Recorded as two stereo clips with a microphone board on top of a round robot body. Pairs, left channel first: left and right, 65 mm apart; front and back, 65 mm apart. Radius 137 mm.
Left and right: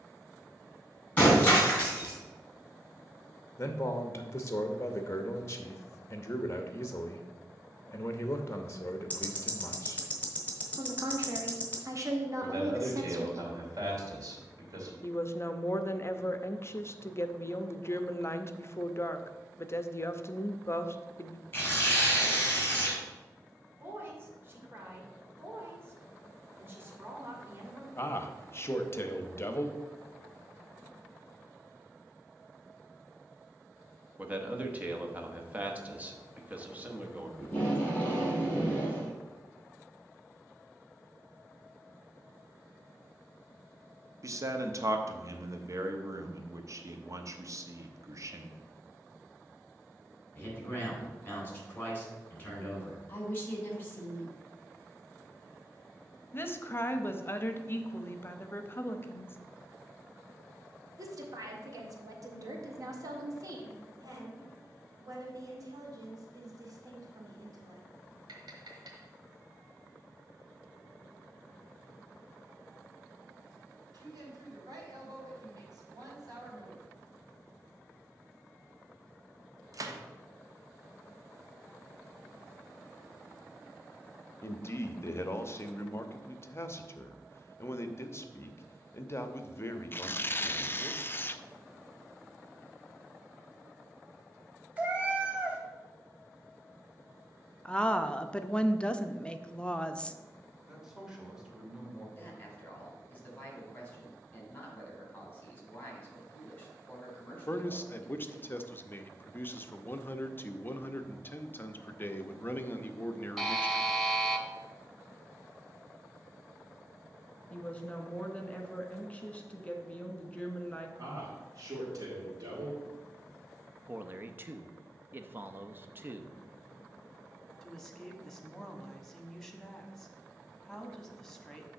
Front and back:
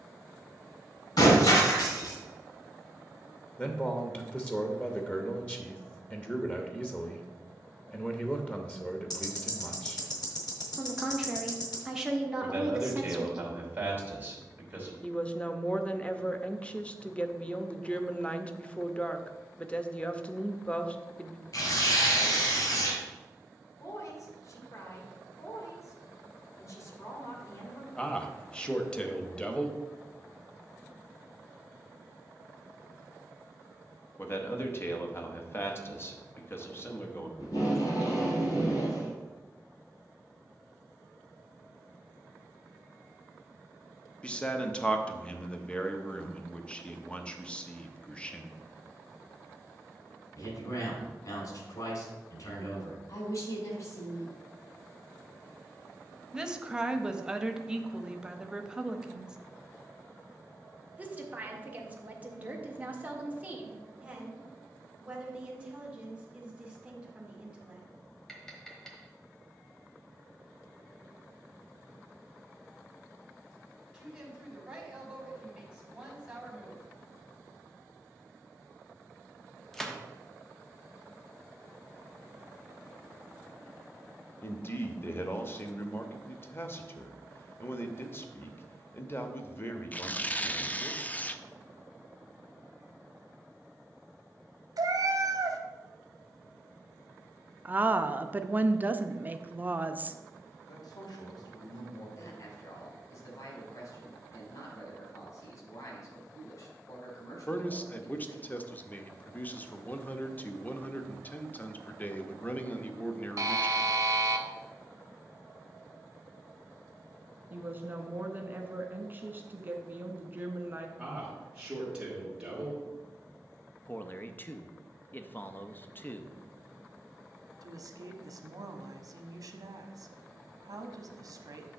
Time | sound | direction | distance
1.2 | breaking glass | 20° left | 3 m
3.6 | a man speaking | 60° left | 0.8 m
9.1 | ticking | 25° left | 1.4 m
10.8 | a woman speaking | 100° right | 1.5 m
12.4 | a man speaking | 115° right | 2.5 m
15.0 | a woman speaking | 65° left | 0.7 m
21.5 | tearing paper | 30° left | 3.5 m
23.8 | a woman speaking | 35° right | 2.5 m
28.0 | a man speaking | 70° left | 1.0 m
34.2 | a man speaking | 35° right | 1.3 m
37.4 | tape being pulled | 20° left | 3.5 m
44.2 | a man speaking | 70° right | 1.0 m
50.4 | a man speaking | 25° left | 3.5 m
53.1 | a woman speaking | 25° left | 3.5 m
56.3 | a woman speaking | 110° left | 0.9 m
61.0 | a woman speaking | 115° right | 1.7 m
64.0 | a woman speaking | 110° right | 2 m
68.3 | tapping | 85° right | 1.4 m
73.9 | a woman speaking | 100° right | 3 m
79.7 | a gunshot | 85° right | 1.1 m
84.4 | a man speaking | 50° left | 0.9 m
89.9 | tearing paper | 55° left | 0.5 m
94.8 | a cat meowing | 160° right | 1.0 m
97.7 | a woman speaking | 150° left | 0.6 m
100.7 | a man speaking | 10° right | 2 m
102.2 | a man speaking | 25° left | 3 m
107.5 | a man speaking | 50° left | 0.8 m
113.4 | a buzzer | 175° left | 1.0 m
117.5 | a woman speaking | 145° left | 1.3 m
121.0 | a man speaking | 105° right | 2.5 m
123.8 | a man speaking | 45° right | 0.7 m
127.6 | a woman speaking | 175° left | 1.2 m